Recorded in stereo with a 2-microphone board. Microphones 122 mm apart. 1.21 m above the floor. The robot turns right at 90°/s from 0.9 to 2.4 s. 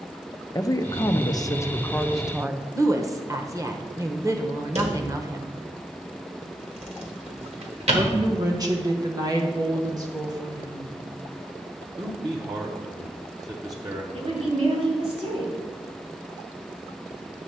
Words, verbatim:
Every economist since Ricardo's time. Lewis, as yet, knew little or nothing of him. What new venture did the knight hold in store for me? Don't be hard on him, said the sparrow. It would be merely mysterious.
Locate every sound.
0.6 s a woman speaking: 65° left, 0.5 m; by 2.6 s 160° right, 0.5 m
2.8 s a woman speaking: 25° right (ahead or behind), 1.0 m
4.8 s a drawer: 60° right (ahead or behind), 1.6 m
7.9 s a woman speaking: 30° right (ahead or behind), 1.3 m
12.0 s a man speaking: 30° right (ahead or behind), 0.9 m
14.1 s a woman speaking: 60° right (ahead or behind), 3 m